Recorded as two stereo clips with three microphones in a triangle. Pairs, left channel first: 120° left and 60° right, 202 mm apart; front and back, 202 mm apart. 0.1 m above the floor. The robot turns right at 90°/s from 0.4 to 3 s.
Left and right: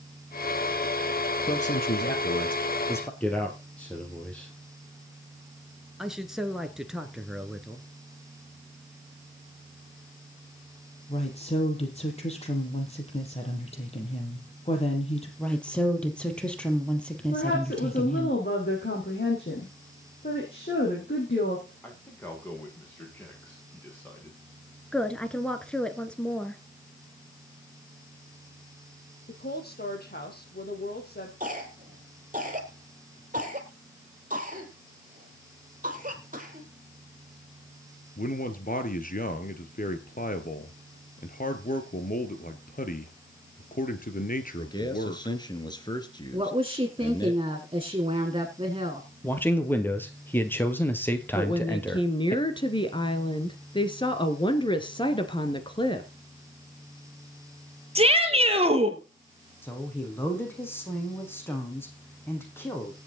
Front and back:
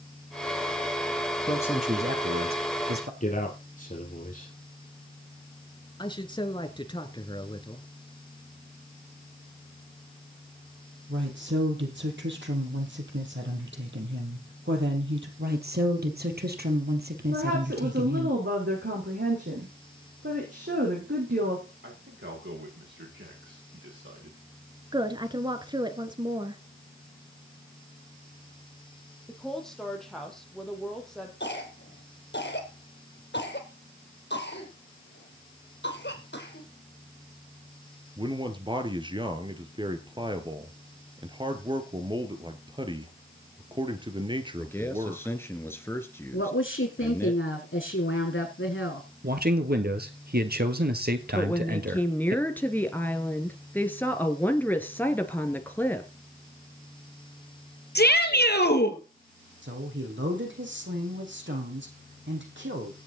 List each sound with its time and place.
1.5 s a man speaking: 60° left, 2.5 m; by 3.1 s 160° right, 2.5 m
3.2 s a man speaking: 35° left, 2.5 m
6.0 s a man speaking: 25° left, 1.4 m
11.1 s a woman speaking: 175° left, 4 m
15.4 s a woman speaking: 155° right, 3 m
17.3 s a woman speaking: 155° left, 4.5 m
21.8 s a man speaking: 160° right, 6.5 m
24.9 s a woman speaking: 160° right, 1.2 m
29.3 s a woman speaking: 85° left, 3.5 m
31.4 s a cough: 15° right, 3 m
38.2 s a man speaking: 125° left, 1.7 m
44.6 s a man speaking: 70° left, 1.9 m
46.3 s a woman speaking: 5° left, 6 m
49.2 s a man speaking: 160° right, 1.8 m
51.4 s a woman speaking: 75° left, 1.6 m
58.0 s a shout: 5° right, 2.5 m
59.6 s a woman speaking: 160° right, 4.5 m